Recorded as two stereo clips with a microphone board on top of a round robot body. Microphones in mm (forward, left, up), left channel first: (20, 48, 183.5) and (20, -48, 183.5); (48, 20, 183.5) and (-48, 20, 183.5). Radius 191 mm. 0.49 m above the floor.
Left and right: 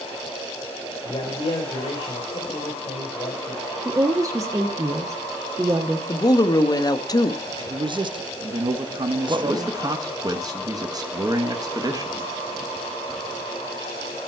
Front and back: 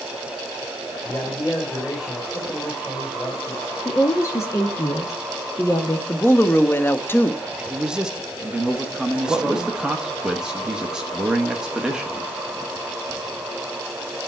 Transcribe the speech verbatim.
The oldest was eight years, the youngest... The Boolaroo went out too. He resisted and overcoming his... What was the consequence of these exploring expeditions?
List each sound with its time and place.
1.0 s a man speaking: 65° left, 3.5 m
3.9 s a woman speaking: 50° right, 1.5 m
6.1 s a woman speaking: 60° left, 1.1 m
7.6 s a man speaking: 100° right, 1.1 m
9.3 s a man speaking: 100° right, 1.3 m